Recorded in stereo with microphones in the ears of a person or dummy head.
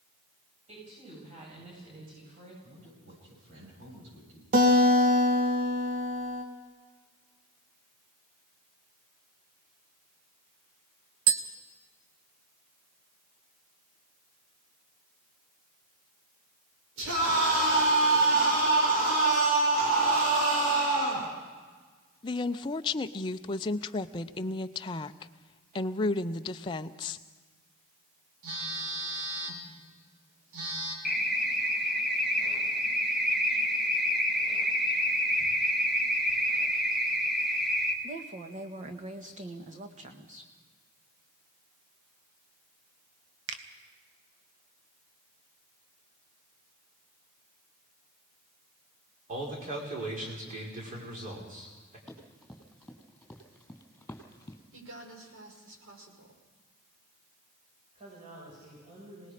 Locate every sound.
0.7 s a woman speaking: 35° right (ahead or behind), 10 m; by 2.5 s 40° right (ahead or behind), 10.5 m
2.6 s a man speaking: 75° right (ahead or behind), 8.5 m
4.5 s a guitar: 40° right (ahead or behind), 1.9 m
11.3 s tapping: 45° right (ahead or behind), 0.9 m
17.0 s a scream: 80° right, 6.5 m
22.2 s a woman speaking: 30° left (ahead or behind), 0.7 m
28.4 s a phone buzzing: 75° right (ahead or behind), 4 m
31.1 s an alarm: 5° right (ahead or behind), 3 m
38.0 s a woman speaking: 40° right (ahead or behind), 1.6 m
43.5 s a finger snap: 70° right (ahead or behind), 1.5 m
49.3 s a man speaking: 40° right (ahead or behind), 5 m
52.1 s running footsteps: centre (ahead or behind), 3.5 m; by 54.6 s 15° left (ahead or behind), 2.5 m
54.7 s a woman speaking: 80° right, 6 m
58.0 s a woman speaking: 40° right (ahead or behind), 6.5 m